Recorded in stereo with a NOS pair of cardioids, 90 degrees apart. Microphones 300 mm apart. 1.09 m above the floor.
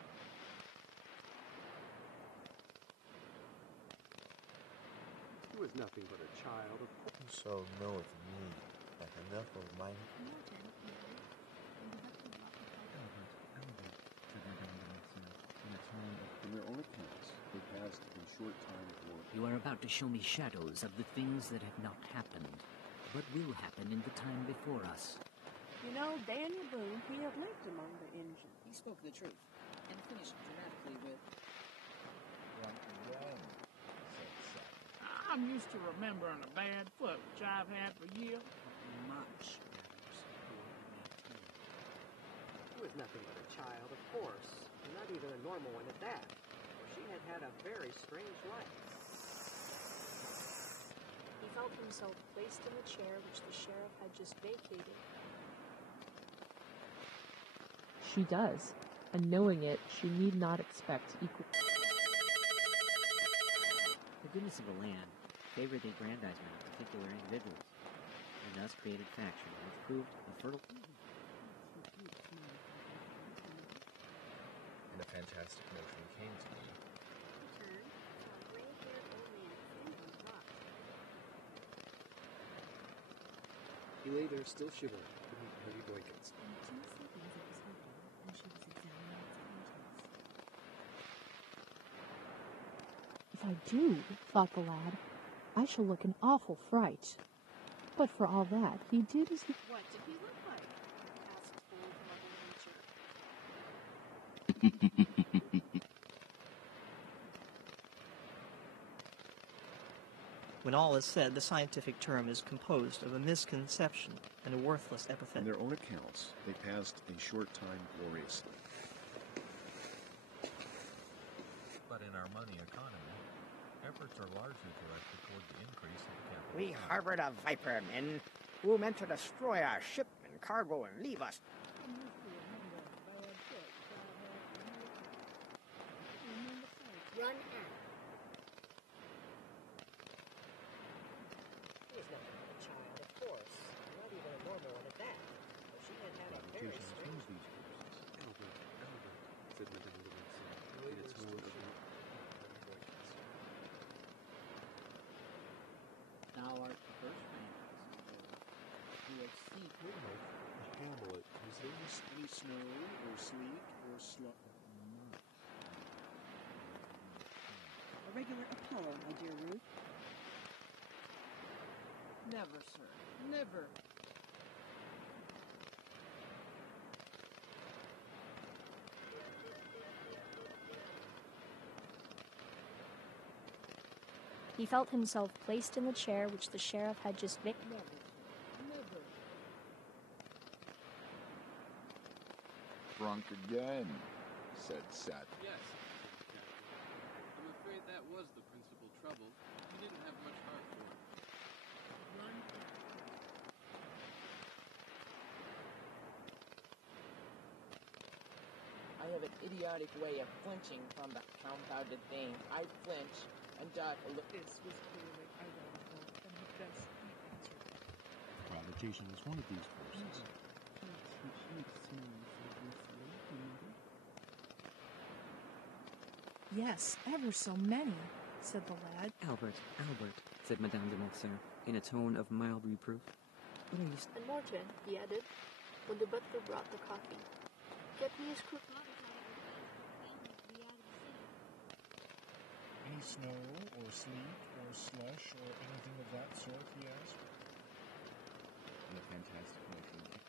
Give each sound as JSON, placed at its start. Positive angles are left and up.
{"t": 5.5, "sound": "a man speaking", "azimuth_deg": -65}
{"t": 7.2, "sound": "a man speaking", "azimuth_deg": -15}
{"t": 10.2, "sound": "a woman speaking", "azimuth_deg": -35}
{"t": 12.9, "sound": "a man speaking", "azimuth_deg": 40}
{"t": 16.4, "sound": "a man speaking", "azimuth_deg": 15}
{"t": 19.3, "sound": "a man speaking", "azimuth_deg": 60}
{"t": 25.8, "sound": "a woman speaking", "azimuth_deg": -10}
{"t": 28.6, "sound": "a man speaking", "azimuth_deg": 30}
{"t": 32.5, "sound": "a man speaking", "azimuth_deg": -30}
{"t": 35.0, "sound": "a woman speaking", "azimuth_deg": -60}
{"t": 38.6, "sound": "a man speaking", "azimuth_deg": -50}
{"t": 42.8, "sound": "a man speaking", "azimuth_deg": 5}
{"t": 48.8, "sound": "a hiss", "azimuth_deg": -10}
{"t": 51.4, "sound": "a woman speaking", "azimuth_deg": -70}
{"t": 58.0, "sound": "a woman speaking", "azimuth_deg": -15}
{"t": 61.5, "sound": "a ringtone", "azimuth_deg": -45}
{"t": 64.2, "sound": "a man speaking", "azimuth_deg": 50}
{"t": 70.7, "sound": "a woman speaking", "azimuth_deg": 45}
{"t": 74.9, "sound": "a man speaking", "azimuth_deg": -35}
{"t": 77.4, "sound": "a woman speaking", "azimuth_deg": -65}
{"t": 84.0, "sound": "a man speaking", "azimuth_deg": -35}
{"t": 86.4, "sound": "a woman speaking", "azimuth_deg": -45}
{"t": 93.3, "sound": "a woman speaking", "azimuth_deg": -20}
{"t": 99.6, "sound": "a woman speaking", "azimuth_deg": -60}
{"t": 104.5, "sound": "laughter", "azimuth_deg": 45}
{"t": 110.6, "sound": "a man speaking", "azimuth_deg": -60}
{"t": 115.4, "sound": "a man speaking", "azimuth_deg": -40}
{"t": 118.5, "sound": "footsteps", "azimuth_deg": -35}
{"t": 121.9, "sound": "a man speaking", "azimuth_deg": -55}
{"t": 126.5, "sound": "a man speaking", "azimuth_deg": 0}
{"t": 131.5, "sound": "a woman speaking", "azimuth_deg": 15}
{"t": 137.1, "sound": "a woman speaking", "azimuth_deg": -30}
{"t": 141.9, "sound": "a man speaking", "azimuth_deg": 25}
{"t": 146.3, "sound": "a man speaking", "azimuth_deg": -35}
{"t": 148.2, "sound": "a man speaking", "azimuth_deg": -45}
{"t": 150.7, "sound": "a man speaking", "azimuth_deg": -40}
{"t": 156.3, "sound": "a man speaking", "azimuth_deg": -55}
{"t": 159.8, "sound": "a man speaking", "azimuth_deg": 20}
{"t": 162.1, "sound": "a man speaking", "azimuth_deg": 55}
{"t": 164.4, "sound": "a man speaking", "azimuth_deg": 55}
{"t": 168.1, "sound": "a man speaking", "azimuth_deg": -30}
{"t": 172.2, "sound": "a woman speaking", "azimuth_deg": 65}
{"t": 179.0, "sound": "a phone ringing", "azimuth_deg": 25}
{"t": 184.6, "sound": "a woman speaking", "azimuth_deg": 0}
{"t": 187.6, "sound": "a woman speaking", "azimuth_deg": 20}
{"t": 193.0, "sound": "a man speaking", "azimuth_deg": 0}
{"t": 195.4, "sound": "a man speaking", "azimuth_deg": -55}
{"t": 202.1, "sound": "a woman speaking", "azimuth_deg": -45}
{"t": 209.0, "sound": "a woman speaking", "azimuth_deg": -20}
{"t": 214.3, "sound": "a woman speaking", "azimuth_deg": 5}
{"t": 216.8, "sound": "a cupboard door", "azimuth_deg": -70}
{"t": 218.5, "sound": "a man speaking", "azimuth_deg": -20}
{"t": 219.9, "sound": "a woman speaking", "azimuth_deg": -25}
{"t": 226.5, "sound": "a woman speaking", "azimuth_deg": -30}
{"t": 229.2, "sound": "a man speaking", "azimuth_deg": 65}
{"t": 234.2, "sound": "a woman speaking", "azimuth_deg": -5}
{"t": 238.7, "sound": "a woman speaking", "azimuth_deg": 15}
{"t": 242.8, "sound": "a man speaking", "azimuth_deg": -30}
{"t": 248.9, "sound": "a man speaking", "azimuth_deg": -30}